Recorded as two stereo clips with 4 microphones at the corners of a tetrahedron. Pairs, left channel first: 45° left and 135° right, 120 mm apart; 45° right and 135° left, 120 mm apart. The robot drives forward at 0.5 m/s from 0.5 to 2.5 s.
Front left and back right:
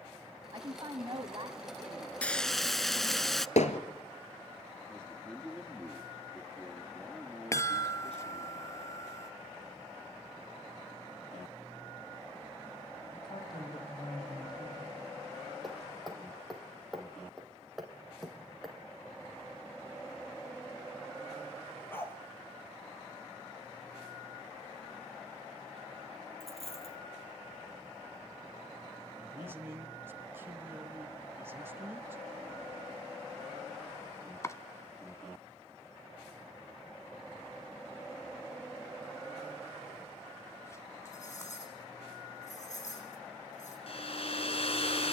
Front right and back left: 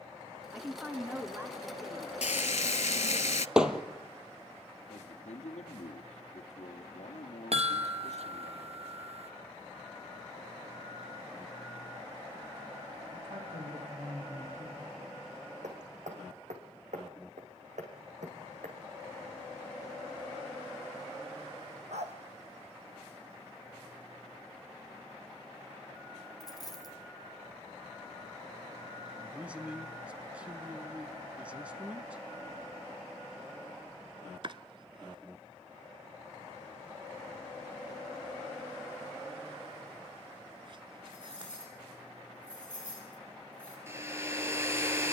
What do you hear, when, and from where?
0.5 s a woman speaking: 150° right, 1.7 m; by 2.1 s 165° right, 2 m
2.2 s frying: 35° right, 0.6 m; by 3.5 s 45° right, 0.5 m
3.6 s hammering: 50° left, 2 m
4.9 s a man speaking: 35° right, 3 m
7.5 s a chime: 110° left, 2 m
13.1 s a woman speaking: 95° left, 10 m
15.6 s hammering: 135° left, 5.5 m
21.9 s a dog barking: 115° left, 3 m
26.4 s a dropped coin: 15° left, 3.5 m
29.2 s a man speaking: 165° right, 1.2 m
34.4 s chopping: 105° left, 1.1 m
41.0 s cutlery clinking: 35° left, 8 m
43.9 s a hair dryer: 70° left, 3 m